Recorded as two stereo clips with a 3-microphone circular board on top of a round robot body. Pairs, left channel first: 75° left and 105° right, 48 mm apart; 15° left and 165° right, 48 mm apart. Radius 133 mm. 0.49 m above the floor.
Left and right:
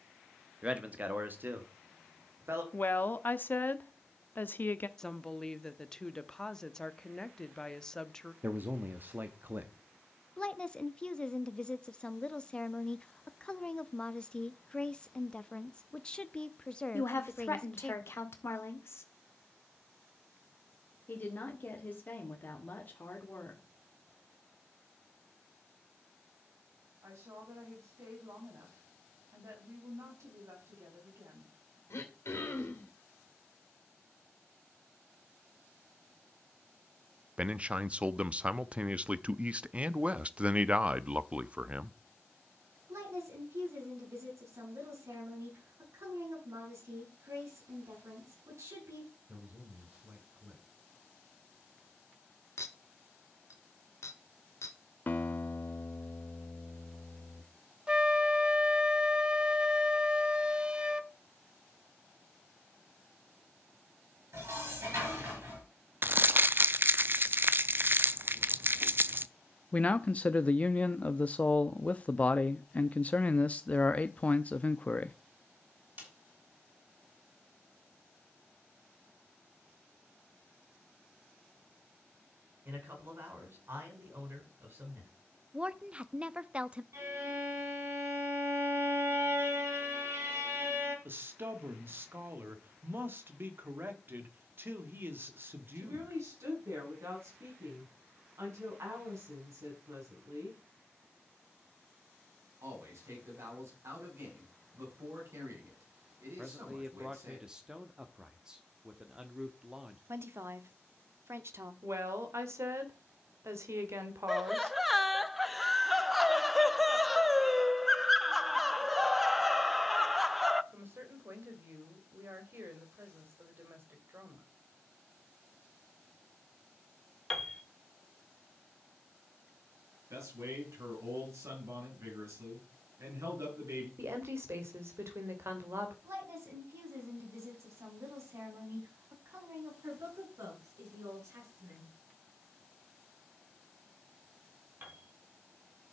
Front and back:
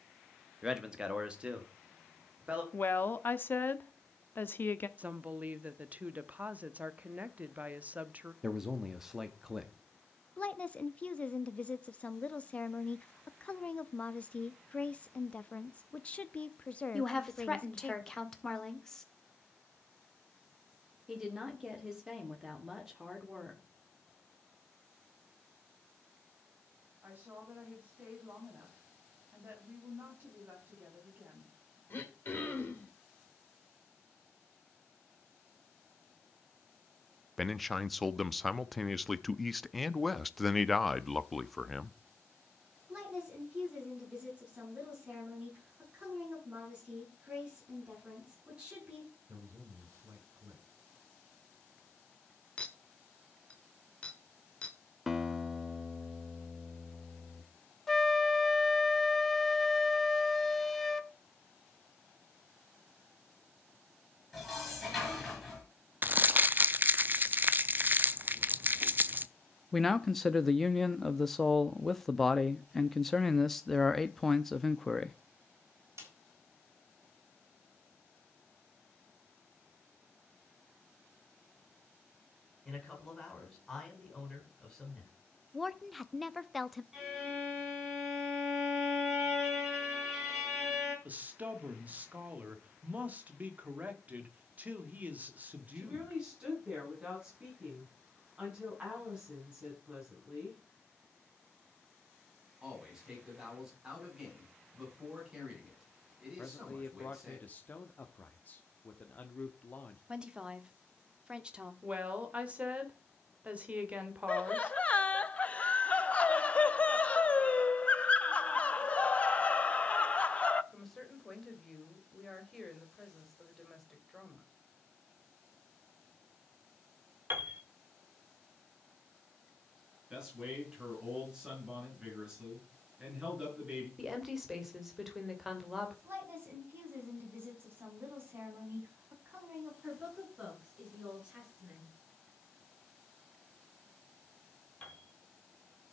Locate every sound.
0.6 s a man speaking: 110° right, 1.4 m
2.7 s a woman speaking: 45° left, 1.0 m
5.0 s a woman speaking: 150° left, 0.9 m
8.4 s a man speaking: 90° right, 1.0 m
10.4 s a woman speaking: 30° left, 0.7 m
16.9 s a woman speaking: 90° left, 2 m
21.1 s a woman speaking: 120° left, 2 m
27.0 s a woman speaking: 115° right, 5 m
31.9 s throat clearing: 55° left, 3 m
37.4 s a man speaking: 75° right, 0.7 m
42.9 s a woman speaking: 100° right, 7.5 m
49.3 s a man speaking: 155° right, 4.5 m
52.6 s a clink: 80° left, 1.4 m
55.1 s a guitar: 110° left, 1.2 m
57.9 s a flute: 70° right, 1.0 m
64.3 s dishes clattering: 75° right, 6 m
66.0 s crumpling: 130° right, 0.6 m
69.7 s a man speaking: 95° left, 0.7 m
76.0 s a snare drum: 150° right, 4 m
82.7 s a man speaking: 70° right, 5 m
85.5 s a woman speaking: 80° right, 0.7 m
86.9 s a violin: 90° right, 5 m
91.0 s a man speaking: 125° right, 1.7 m
95.8 s a woman speaking: 95° right, 6.5 m
102.6 s a man speaking: 90° right, 6.5 m
106.4 s a man speaking: 35° right, 1.3 m
110.1 s a woman speaking: 100° right, 1.3 m
111.8 s a woman speaking: 105° right, 2.0 m
114.3 s laughter: 20° right, 0.8 m
120.7 s a woman speaking: 75° right, 3 m
127.3 s a piano: 155° left, 2 m
130.1 s a man speaking: 95° right, 6.5 m
134.0 s a woman speaking: 85° right, 2.5 m
136.0 s a woman speaking: 120° right, 4.5 m
139.8 s a woman speaking: 95° right, 6 m
144.8 s a piano: 55° right, 3 m